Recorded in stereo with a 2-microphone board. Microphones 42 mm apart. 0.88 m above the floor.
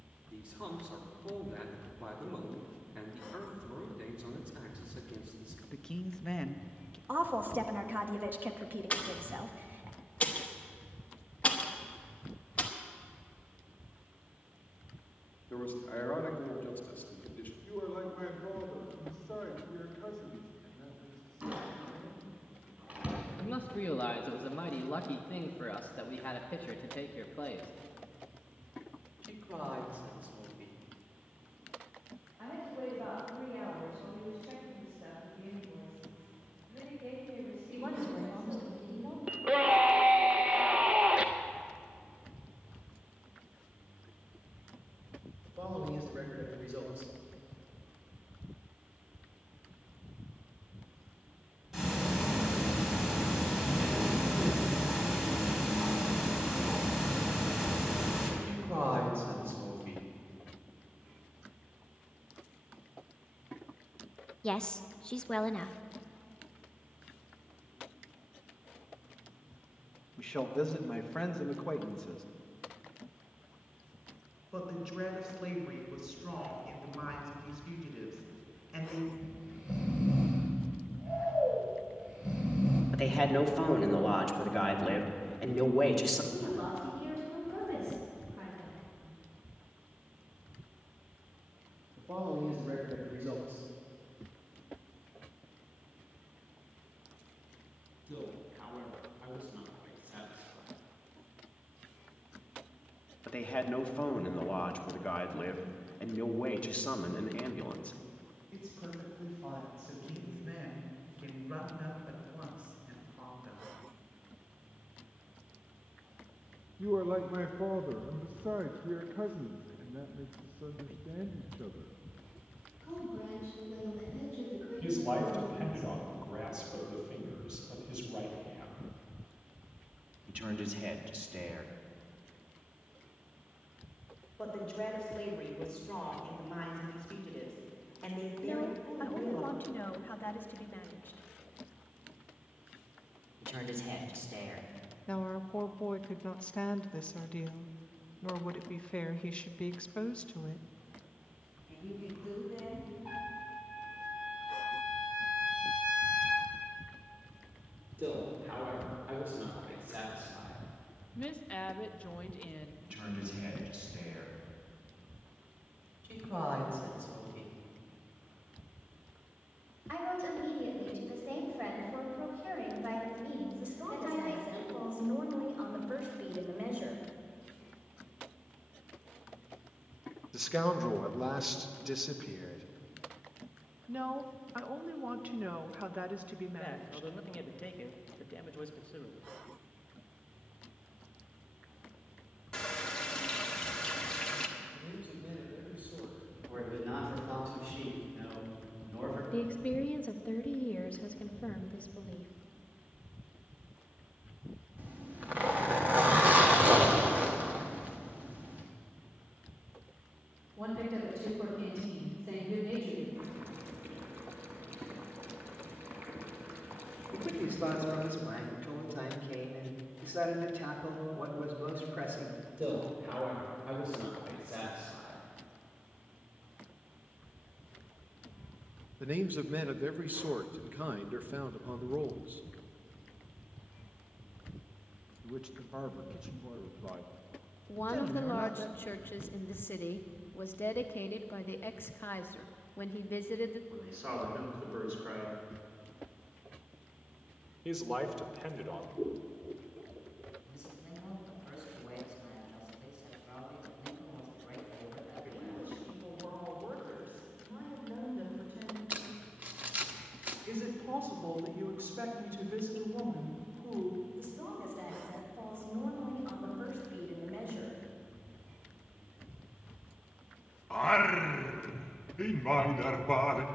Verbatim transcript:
These humps are pulled at by the moon, and the Earth rotates on its axis against the sky. The king's men. Awful, Stepan Arkadyevitch kept repeating to himself. There was ironical justice in the condition. You are like my brother. Besides, we are cousins. You must realize it was a mighty lucky thing for us that we had a pitcher to take your place. He cried sensibly. I had to wait about three hours while he was checking the stuff with the invoices. Then he gave me a receipt. What is wrong, Mister People? Following is the record of the results. Yes, she's well enough. We shall visit my friends and acquaintances. But the dread of slavery was strong in the minds of these fugitives, and they... But they had no phone in the lodge where the guide lived, and no way to... We have lost the years on purpose, cried the man. The following is the record of the results. Still, however, I was not quite satisfied. But they had no phone in the lodge where the guide lived, and no way to summon an ambulance. It's perfectly fine, so King's men can run up at once and calm down. You are like my father, and besides, we are cousins, and that makes us understand each other. Branch lay on the edge of the great His life depended on the grasp of the fingers of his right hand. He turned his head to stare. But the dread of slavery was strong in the minds of these fugitives, and they feared... No, I only want to know how that is to be managed. He turned his head to stare. Now our poor boy could not stand this ordeal, nor would it be fair he should be exposed to it. And you conclude then? Still, however, I was not quite satisfied. Miss Abbott joined in. He turned his head to stare. She cried sensibly. I wrote immediately to the same friend for procuring by his means the strongest accent falls normally on the first beat of the measure. The scoundrel at last disappeared. No, I only want to know how that is to be managed. Although nothing had been taken, the damage was considerable. News of men of every sort. Were it was not for flocks of sheep, no, nor for... The experience of thirty years has confirmed this belief. One picked up a two-quart canteen, saying good-naturedly. The quick response from his wife until the time came and decided to tackle what was most pressing. Still, however, I was not quite satisfied. The names of men of every sort and kind are found upon the rolls. To which the barber kitchen boy replied, one of the largest churches in the city was dedicated by the ex-Kaiser when he visited the... When they saw the note, the birds cried. His life depended on it. Missus Lincoln, the first to wave his flag justly, said proudly that Lincoln was a great favorite everywhere. English people were all workers. Why did none of them pretend? Is it possible that you expect me to visit a woman who... The strongest accent falls normally on the first beat in the measure. Arr! In meiner Bahn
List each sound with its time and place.
0.3 s a man speaking: 30° right (ahead or behind), 1.7 m
5.7 s a man speaking: 15° left (ahead or behind), 0.6 m
7.1 s a woman speaking: 50° right (ahead or behind), 1.1 m
8.9 s a pop: 30° left (ahead or behind), 1.0 m
15.5 s a man speaking: 40° left (ahead or behind), 1.6 m
17.6 s a man speaking: 10° left (ahead or behind), 2.5 m
21.4 s a door slam: 35° right (ahead or behind), 4 m
23.4 s a man speaking: 35° left (ahead or behind), 0.8 m
29.2 s a man speaking: 40° right (ahead or behind), 2.5 m
32.4 s a woman speaking: 75° right (ahead or behind), 4 m
37.7 s a woman speaking: 35° right (ahead or behind), 5 m
39.3 s a scream: 30° right (ahead or behind), 0.5 m
45.4 s a man speaking: 55° right (ahead or behind), 4 m
51.7 s ticking: 10° right (ahead or behind), 3.5 m
58.4 s a man speaking: 70° right (ahead or behind), 4 m
64.4 s a woman speaking: 15° left (ahead or behind), 0.5 m
70.2 s a man speaking: 10° left (ahead or behind), 1.0 m
74.5 s a woman speaking: 15° right (ahead or behind), 4 m
79.2 s snoring: 25° right (ahead or behind), 4.5 m
82.9 s a man speaking: centre (ahead or behind), 1.7 m
86.3 s a woman speaking: 80° right, 7 m
92.0 s a man speaking: 60° right (ahead or behind), 1.5 m
98.1 s a man speaking: 45° right (ahead or behind), 6 m
103.2 s a man speaking: 30° left (ahead or behind), 1.0 m
108.5 s a woman speaking: 45° right (ahead or behind), 4 m
109.9 s a man speaking: 35° right (ahead or behind), 3.5 m
116.8 s a man speaking: 45° right (ahead or behind), 0.6 m
122.8 s a woman speaking: 75° right (ahead or behind), 6.5 m
124.8 s a man speaking: 25° right (ahead or behind), 5 m
130.3 s a man speaking: 35° right (ahead or behind), 1.3 m
134.4 s a woman speaking: 15° left (ahead or behind), 2.5 m
138.4 s a woman speaking: 50° left (ahead or behind), 0.9 m
143.4 s a man speaking: 75° right (ahead or behind), 2 m
145.1 s a woman speaking: 25° left (ahead or behind), 0.5 m
151.7 s a woman speaking: 70° right (ahead or behind), 6.5 m
153.1 s a trumpet: 30° right (ahead or behind), 5.5 m
158.0 s a man speaking: 50° right (ahead or behind), 3 m
161.2 s a woman speaking: 30° left (ahead or behind), 0.7 m
162.8 s a man speaking: 35° right (ahead or behind), 5 m
166.0 s a man speaking: 55° right (ahead or behind), 4 m
169.9 s a woman speaking: 65° right (ahead or behind), 4.5 m
173.6 s a woman speaking: 45° right (ahead or behind), 3.5 m
180.3 s a man speaking: 10° right (ahead or behind), 1.0 m
183.9 s a woman speaking: 40° right (ahead or behind), 0.7 m
186.6 s a man speaking: 30° left (ahead or behind), 0.8 m
192.5 s a running tap: 15° left (ahead or behind), 1.4 m
194.7 s a man speaking: 35° right (ahead or behind), 5 m
196.5 s a man speaking: 75° right (ahead or behind), 5 m
199.3 s a woman speaking: 30° left (ahead or behind), 1.1 m
204.8 s a zipper: 45° right (ahead or behind), 1.7 m
210.6 s a woman speaking: 70° right (ahead or behind), 3 m
213.2 s boiling: 60° right (ahead or behind), 1.7 m
217.1 s a man speaking: 50° right (ahead or behind), 2.5 m
222.6 s a man speaking: 40° right (ahead or behind), 2.5 m
229.0 s a man speaking: 45° right (ahead or behind), 0.6 m
235.2 s a man speaking: 20° right (ahead or behind), 0.8 m
237.7 s a woman speaking: 55° left (ahead or behind), 0.7 m
243.7 s a man speaking: 55° right (ahead or behind), 3.5 m
247.7 s a man speaking: 10° right (ahead or behind), 1.1 m
249.0 s scissors: 25° right (ahead or behind), 1.2 m
250.4 s a man speaking: 25° right (ahead or behind), 5.5 m
255.2 s a woman speaking: 50° right (ahead or behind), 2.5 m
258.9 s crumpling: 40° right (ahead or behind), 0.9 m
260.5 s a woman speaking: 60° right (ahead or behind), 2.5 m
264.2 s a woman speaking: 60° right (ahead or behind), 4 m
270.7 s singing: 15° left (ahead or behind), 0.7 m